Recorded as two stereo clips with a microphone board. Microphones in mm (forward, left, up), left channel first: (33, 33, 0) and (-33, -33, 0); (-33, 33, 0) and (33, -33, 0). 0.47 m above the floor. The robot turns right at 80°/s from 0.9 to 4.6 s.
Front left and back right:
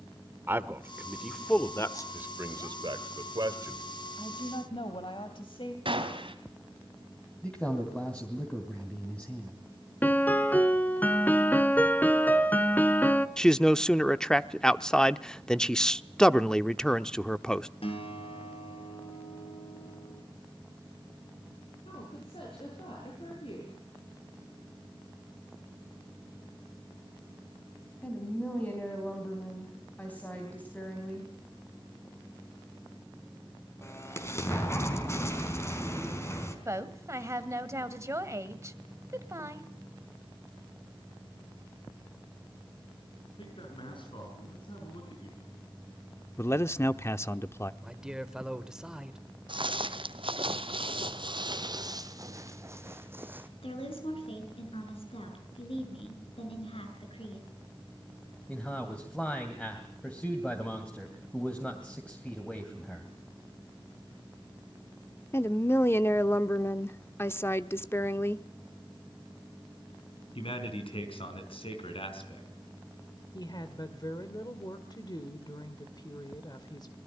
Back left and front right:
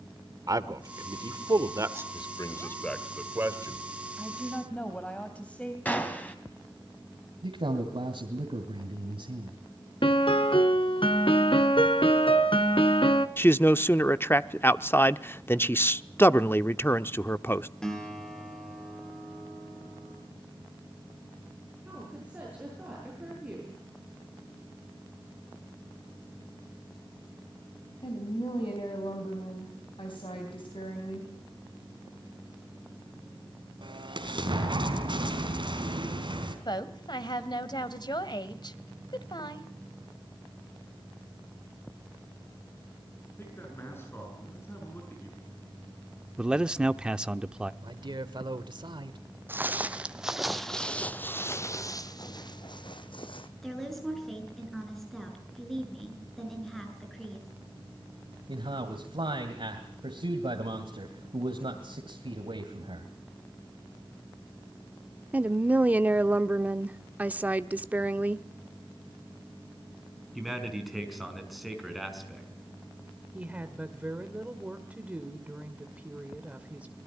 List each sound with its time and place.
0.5 s a man speaking: 75° right, 1.3 m; by 2.0 s 15° left, 1.3 m
2.1 s a man speaking: 150° left, 1.8 m; by 3.9 s 70° right, 1.8 m
4.2 s a woman speaking: 25° left, 2.5 m; by 5.8 s 60° left, 2.5 m
5.8 s a gunshot: 150° right, 2.5 m
7.4 s a man speaking: 30° right, 3 m
10.0 s a piano: 115° left, 1.1 m
13.4 s a man speaking: 120° left, 0.7 m
17.8 s a guitar: 50° left, 4.5 m
21.9 s a woman speaking: 30° left, 8 m
28.0 s a woman speaking: 120° left, 4 m
33.8 s an explosion: 15° right, 4.5 m
36.6 s a woman speaking: 170° left, 2 m
43.4 s a man speaking: 70° left, 7 m
46.4 s a man speaking: 25° left, 0.8 m
47.8 s a man speaking: 50° right, 1.6 m
49.5 s footsteps: 110° right, 1.4 m; by 53.5 s 155° left, 1.7 m
53.6 s a woman speaking: 50° left, 7.5 m
58.5 s a man speaking: 30° right, 2.5 m
65.3 s a woman speaking: 15° left, 0.7 m
70.3 s a man speaking: 45° left, 5 m
73.3 s a woman speaking: 25° left, 2 m